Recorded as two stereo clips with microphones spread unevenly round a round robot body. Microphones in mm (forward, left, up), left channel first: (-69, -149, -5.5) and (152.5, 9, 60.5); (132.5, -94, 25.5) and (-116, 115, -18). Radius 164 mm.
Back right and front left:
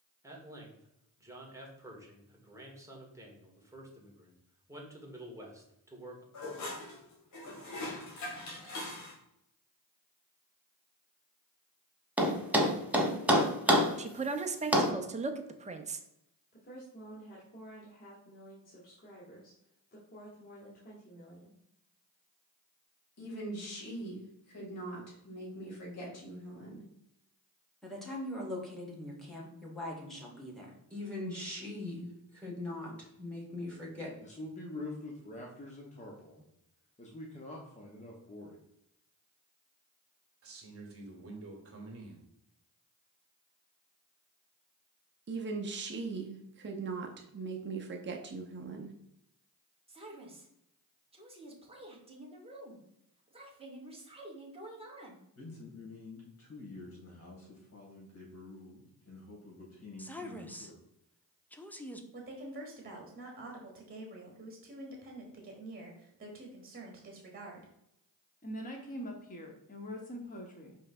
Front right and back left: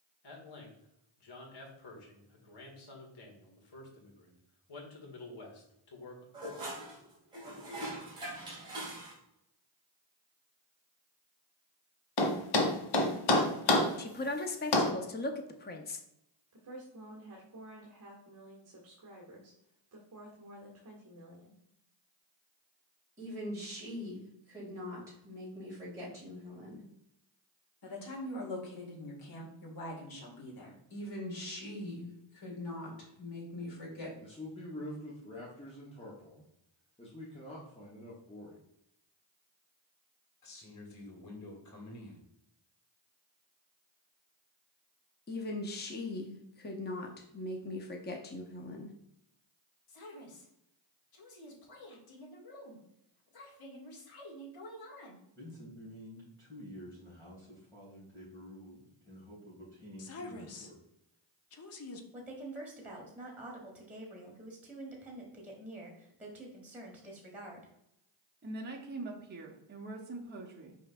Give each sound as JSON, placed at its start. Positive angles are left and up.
{"t": 0.2, "sound": "a man speaking", "azimuth_deg": -50, "distance_m": 2.0}
{"t": 6.3, "sound": "dishes clattering", "azimuth_deg": -145, "distance_m": 2.5}
{"t": 12.2, "sound": "a thud", "azimuth_deg": -45, "distance_m": 1.2}
{"t": 14.0, "sound": "a man speaking", "azimuth_deg": -25, "distance_m": 0.6}
{"t": 16.5, "sound": "a woman speaking", "azimuth_deg": 170, "distance_m": 1.3}
{"t": 23.2, "sound": "a woman speaking", "azimuth_deg": -140, "distance_m": 3.5}
{"t": 27.8, "sound": "a woman speaking", "azimuth_deg": -60, "distance_m": 2.5}
{"t": 30.9, "sound": "a woman speaking", "azimuth_deg": -65, "distance_m": 3.5}
{"t": 34.2, "sound": "a man speaking", "azimuth_deg": -115, "distance_m": 1.1}
{"t": 40.4, "sound": "a man speaking", "azimuth_deg": -5, "distance_m": 2.5}
{"t": 45.3, "sound": "a woman speaking", "azimuth_deg": 5, "distance_m": 0.8}
{"t": 49.9, "sound": "a woman speaking", "azimuth_deg": -40, "distance_m": 2.0}
{"t": 55.4, "sound": "a man speaking", "azimuth_deg": -125, "distance_m": 3.5}
{"t": 60.0, "sound": "a woman speaking", "azimuth_deg": -75, "distance_m": 0.9}
{"t": 62.1, "sound": "a woman speaking", "azimuth_deg": 80, "distance_m": 1.3}
{"t": 68.4, "sound": "a woman speaking", "azimuth_deg": 180, "distance_m": 0.8}